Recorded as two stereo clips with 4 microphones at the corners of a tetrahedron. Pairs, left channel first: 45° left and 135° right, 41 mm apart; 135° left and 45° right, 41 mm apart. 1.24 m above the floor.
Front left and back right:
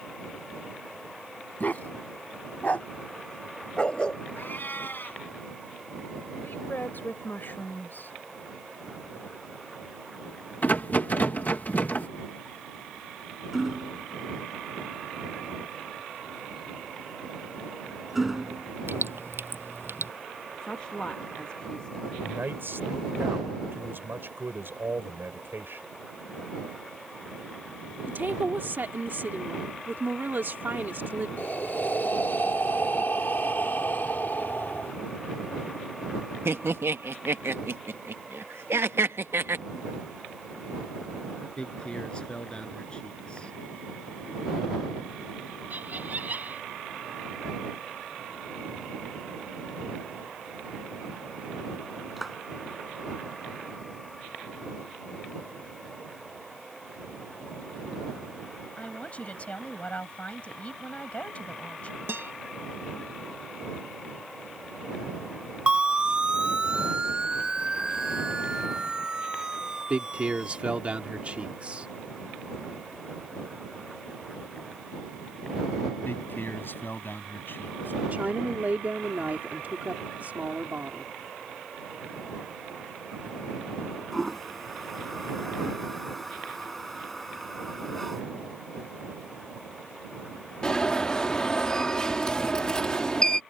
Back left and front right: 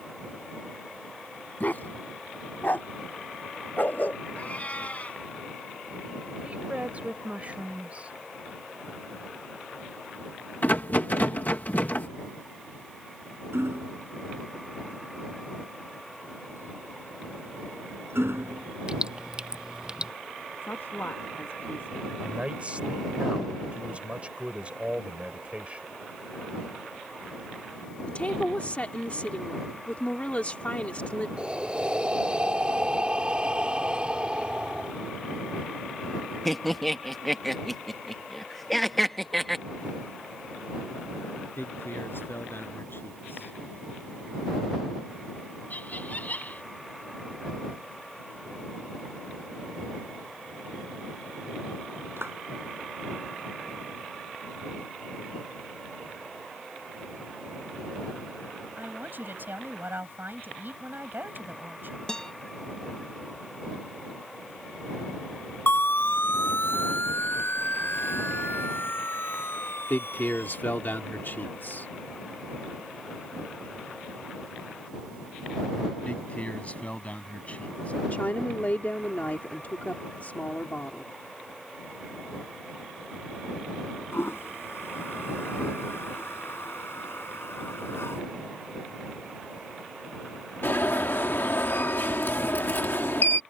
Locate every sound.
1.6 s a dog barking: 90° left; by 4.2 s 110° left
4.4 s a cat meowing: 80° left
6.4 s a woman speaking: 10° left
10.6 s a rattle: 90° left
13.5 s hammering: 50° right
18.9 s dripping: 115° right
20.6 s a woman speaking: 110° left
22.2 s a man speaking: 105° right
28.1 s a woman speaking: 170° right
31.4 s breathing: 15° left
36.5 s laughter: 140° right
41.6 s a man speaking: 110° left
45.7 s laughter: straight behind
52.2 s a clap: 50° right
58.8 s a woman speaking: 10° right
62.1 s a guitar: 155° right
65.7 s a siren: 160° left; by 70.6 s 155° left
69.9 s a man speaking: 165° left
76.0 s a man speaking: 80° left
78.0 s a woman speaking: straight behind
84.1 s a toilet flushing: 130° left
90.6 s an alarm: 115° left